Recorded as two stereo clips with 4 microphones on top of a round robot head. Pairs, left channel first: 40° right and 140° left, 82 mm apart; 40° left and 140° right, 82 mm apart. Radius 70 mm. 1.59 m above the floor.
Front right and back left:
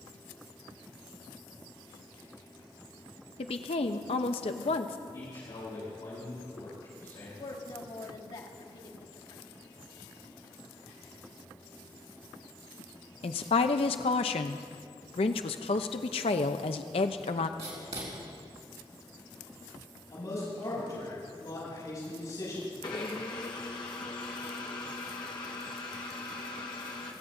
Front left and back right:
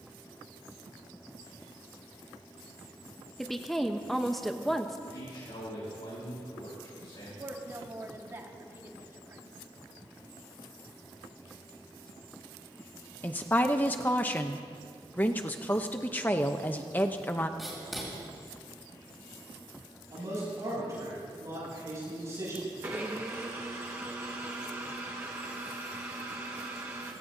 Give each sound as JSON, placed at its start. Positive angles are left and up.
{"t": 3.4, "sound": "a woman speaking", "azimuth_deg": -45, "distance_m": 0.8}
{"t": 5.1, "sound": "a man speaking", "azimuth_deg": 0, "distance_m": 5.0}
{"t": 7.4, "sound": "a woman speaking", "azimuth_deg": -80, "distance_m": 1.7}
{"t": 13.2, "sound": "a woman speaking", "azimuth_deg": -30, "distance_m": 0.7}
{"t": 17.6, "sound": "writing", "azimuth_deg": 130, "distance_m": 4.0}
{"t": 20.1, "sound": "a man speaking", "azimuth_deg": -85, "distance_m": 8.0}
{"t": 22.8, "sound": "a blender", "azimuth_deg": -80, "distance_m": 1.4}